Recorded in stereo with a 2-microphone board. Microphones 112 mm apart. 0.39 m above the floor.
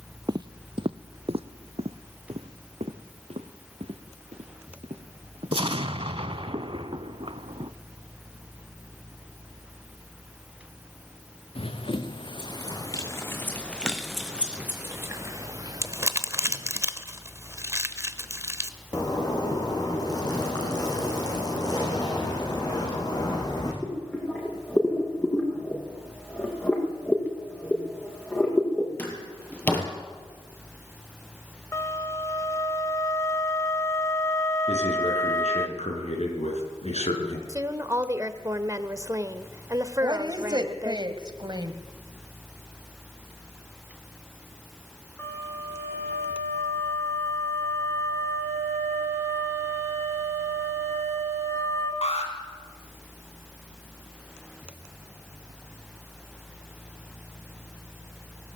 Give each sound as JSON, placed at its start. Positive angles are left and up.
{"t": 0.3, "sound": "footsteps", "side_deg": -40, "distance_m": 0.6}
{"t": 5.5, "sound": "an explosion", "side_deg": -55, "distance_m": 0.6}
{"t": 11.6, "sound": "running footsteps", "side_deg": 55, "distance_m": 3.0}
{"t": 15.8, "sound": "crumpling", "side_deg": -25, "distance_m": 1.0}
{"t": 18.9, "sound": "a zipper", "side_deg": 35, "distance_m": 5.0}
{"t": 23.8, "sound": "boiling", "side_deg": 15, "distance_m": 6.5}
{"t": 29.0, "sound": "a door slam", "side_deg": 20, "distance_m": 6.0}
{"t": 31.7, "sound": "a flute", "side_deg": 25, "distance_m": 0.7}
{"t": 34.7, "sound": "a man speaking", "side_deg": 75, "distance_m": 6.0}
{"t": 37.5, "sound": "a woman speaking", "side_deg": -30, "distance_m": 1.1}
{"t": 40.0, "sound": "a woman speaking", "side_deg": -40, "distance_m": 2.0}
{"t": 45.2, "sound": "a flute", "side_deg": 25, "distance_m": 4.0}
{"t": 52.0, "sound": "an alarm", "side_deg": 70, "distance_m": 4.0}